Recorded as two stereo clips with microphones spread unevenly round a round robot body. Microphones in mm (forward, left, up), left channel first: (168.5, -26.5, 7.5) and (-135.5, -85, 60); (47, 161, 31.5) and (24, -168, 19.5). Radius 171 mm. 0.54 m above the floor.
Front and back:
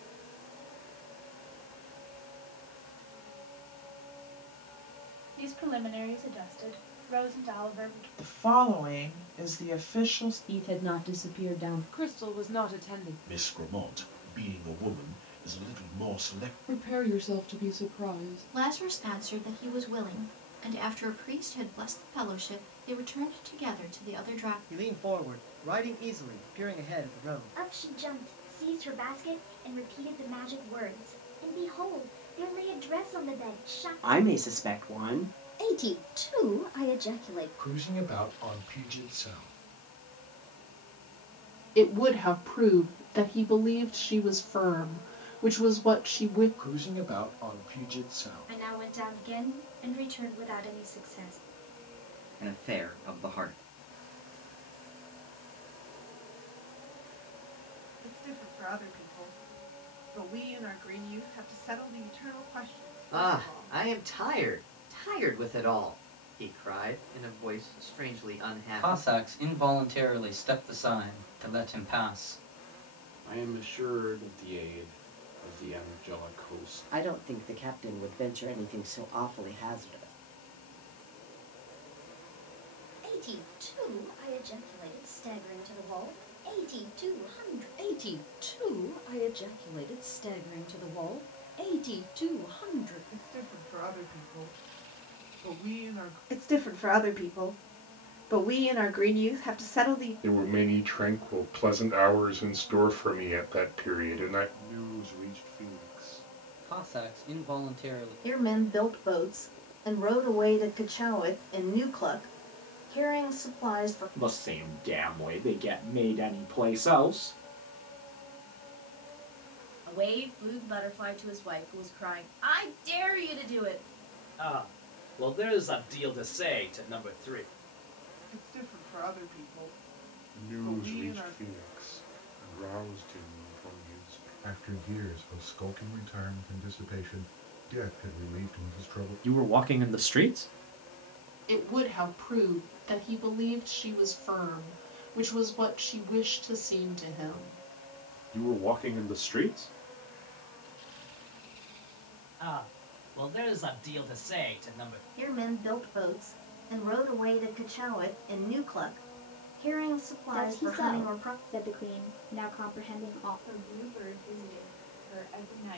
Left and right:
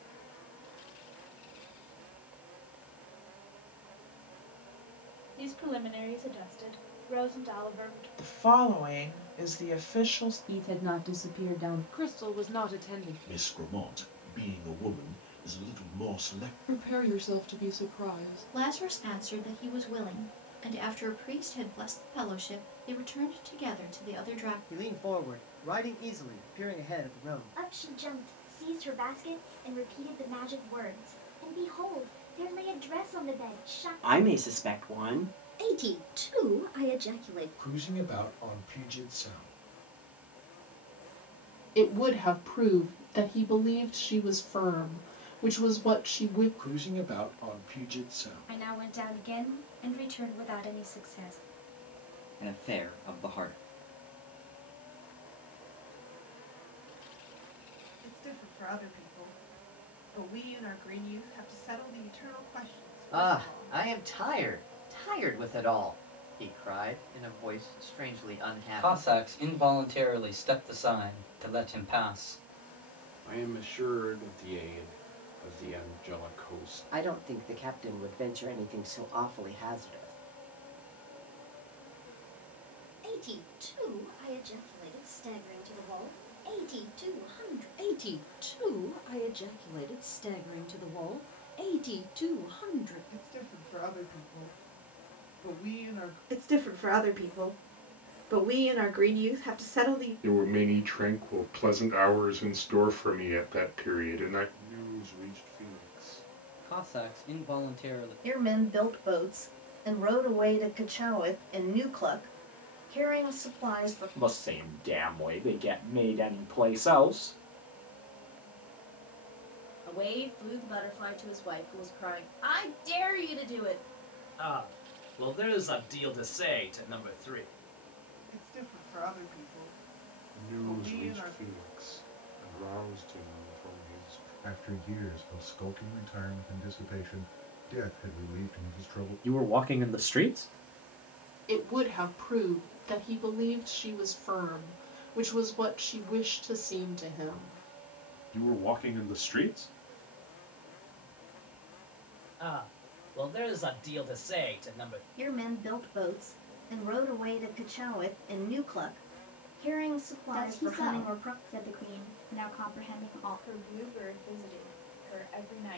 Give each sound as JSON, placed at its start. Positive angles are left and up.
{"t": 5.4, "sound": "a woman speaking", "azimuth_deg": -165, "distance_m": 1.5}
{"t": 8.2, "sound": "a woman speaking", "azimuth_deg": 70, "distance_m": 1.2}
{"t": 10.5, "sound": "a woman speaking", "azimuth_deg": 10, "distance_m": 1.3}
{"t": 11.9, "sound": "a woman speaking", "azimuth_deg": 20, "distance_m": 0.6}
{"t": 13.3, "sound": "a man speaking", "azimuth_deg": 165, "distance_m": 1.4}
{"t": 16.7, "sound": "a woman speaking", "azimuth_deg": 65, "distance_m": 0.9}
{"t": 18.5, "sound": "a woman speaking", "azimuth_deg": 160, "distance_m": 1.5}
{"t": 24.7, "sound": "a man speaking", "azimuth_deg": 160, "distance_m": 0.6}
{"t": 27.6, "sound": "a woman speaking", "azimuth_deg": -135, "distance_m": 1.2}
{"t": 34.0, "sound": "a woman speaking", "azimuth_deg": -80, "distance_m": 0.7}
{"t": 35.6, "sound": "a woman speaking", "azimuth_deg": -50, "distance_m": 0.8}
{"t": 37.6, "sound": "a man speaking", "azimuth_deg": 150, "distance_m": 2.0}
{"t": 41.8, "sound": "a woman speaking", "azimuth_deg": 55, "distance_m": 1.3}
{"t": 46.6, "sound": "a man speaking", "azimuth_deg": -85, "distance_m": 1.2}
{"t": 48.5, "sound": "a woman speaking", "azimuth_deg": 135, "distance_m": 1.6}
{"t": 52.4, "sound": "a man speaking", "azimuth_deg": 140, "distance_m": 0.7}
{"t": 58.0, "sound": "a woman speaking", "azimuth_deg": 160, "distance_m": 2.0}
{"t": 63.1, "sound": "a man speaking", "azimuth_deg": -155, "distance_m": 1.4}
{"t": 68.8, "sound": "a man speaking", "azimuth_deg": -160, "distance_m": 2.0}
{"t": 73.2, "sound": "a man speaking", "azimuth_deg": -140, "distance_m": 1.8}
{"t": 76.9, "sound": "a woman speaking", "azimuth_deg": -110, "distance_m": 0.8}
{"t": 83.0, "sound": "a woman speaking", "azimuth_deg": -160, "distance_m": 1.7}
{"t": 87.8, "sound": "a woman speaking", "azimuth_deg": 25, "distance_m": 0.7}
{"t": 93.1, "sound": "a woman speaking", "azimuth_deg": 155, "distance_m": 2.0}
{"t": 96.3, "sound": "a woman speaking", "azimuth_deg": -55, "distance_m": 0.9}
{"t": 100.2, "sound": "a man speaking", "azimuth_deg": -95, "distance_m": 1.4}
{"t": 104.5, "sound": "a man speaking", "azimuth_deg": -145, "distance_m": 0.9}
{"t": 106.7, "sound": "a man speaking", "azimuth_deg": 120, "distance_m": 0.6}
{"t": 108.2, "sound": "a woman speaking", "azimuth_deg": -45, "distance_m": 1.2}
{"t": 114.2, "sound": "a man speaking", "azimuth_deg": -135, "distance_m": 1.3}
{"t": 119.9, "sound": "a woman speaking", "azimuth_deg": 160, "distance_m": 1.0}
{"t": 124.4, "sound": "a man speaking", "azimuth_deg": 60, "distance_m": 1.5}
{"t": 128.3, "sound": "a woman speaking", "azimuth_deg": -160, "distance_m": 2.0}
{"t": 130.3, "sound": "a man speaking", "azimuth_deg": -45, "distance_m": 0.8}
{"t": 134.4, "sound": "a man speaking", "azimuth_deg": 155, "distance_m": 2.0}
{"t": 139.2, "sound": "a man speaking", "azimuth_deg": -165, "distance_m": 0.7}
{"t": 141.5, "sound": "a woman speaking", "azimuth_deg": -150, "distance_m": 1.8}
{"t": 148.3, "sound": "a man speaking", "azimuth_deg": 65, "distance_m": 1.4}
{"t": 152.4, "sound": "a man speaking", "azimuth_deg": 180, "distance_m": 1.8}
{"t": 155.2, "sound": "a woman speaking", "azimuth_deg": -145, "distance_m": 1.8}
{"t": 160.3, "sound": "a woman speaking", "azimuth_deg": 30, "distance_m": 1.3}
{"t": 163.5, "sound": "a woman speaking", "azimuth_deg": 115, "distance_m": 1.5}